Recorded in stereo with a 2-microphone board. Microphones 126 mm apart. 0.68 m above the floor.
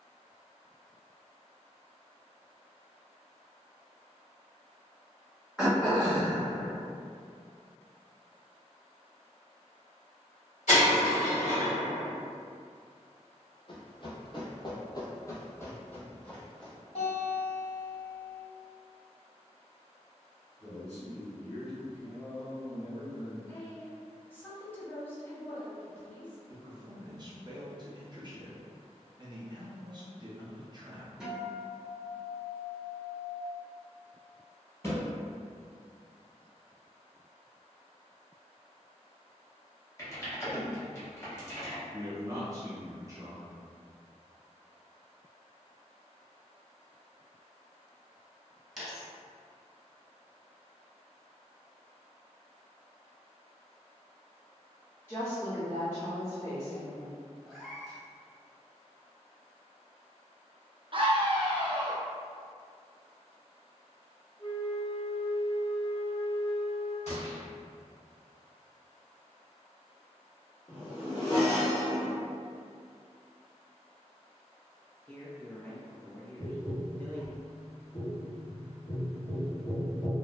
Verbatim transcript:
Yo, this shit is weird to me. Yo, never heard. Hey, something to roast and boil, please. The performance failed to interest him, and the animals did not look trapped. We have not seen moonshine. Just look at that child's face, Henry. Here, you are ready for more ears. Billy.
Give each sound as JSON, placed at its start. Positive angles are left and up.
{"t": 5.6, "sound": "throat clearing", "side_deg": -5, "distance_m": 1.0}
{"t": 10.7, "sound": "breaking glass", "side_deg": 70, "distance_m": 1.2}
{"t": 13.7, "sound": "running footsteps", "side_deg": 40, "distance_m": 1.0}
{"t": 16.9, "sound": "a guitar", "side_deg": 55, "distance_m": 1.7}
{"t": 20.6, "sound": "a man speaking", "side_deg": 55, "distance_m": 1.6}
{"t": 23.5, "sound": "a woman speaking", "side_deg": 15, "distance_m": 0.7}
{"t": 26.5, "sound": "a man speaking", "side_deg": -35, "distance_m": 0.7}
{"t": 31.2, "sound": "a guitar", "side_deg": -5, "distance_m": 0.7}
{"t": 34.8, "sound": "a thud", "side_deg": 20, "distance_m": 1.2}
{"t": 40.0, "sound": "typing on a keyboard", "side_deg": 20, "distance_m": 0.8}
{"t": 41.9, "sound": "a man speaking", "side_deg": -25, "distance_m": 0.8}
{"t": 48.8, "sound": "a dropped coin", "side_deg": 0, "distance_m": 1.0}
{"t": 55.1, "sound": "a woman speaking", "side_deg": 20, "distance_m": 1.1}
{"t": 57.5, "sound": "a cat meowing", "side_deg": -5, "distance_m": 0.7}
{"t": 60.9, "sound": "a scream", "side_deg": -45, "distance_m": 0.6}
{"t": 64.4, "sound": "a flute", "side_deg": 30, "distance_m": 0.6}
{"t": 67.1, "sound": "a gunshot", "side_deg": 60, "distance_m": 1.5}
{"t": 70.7, "sound": "a zipper", "side_deg": 30, "distance_m": 1.4}
{"t": 75.1, "sound": "a man speaking", "side_deg": 10, "distance_m": 0.5}
{"t": 76.4, "sound": "tapping", "side_deg": 40, "distance_m": 1.2}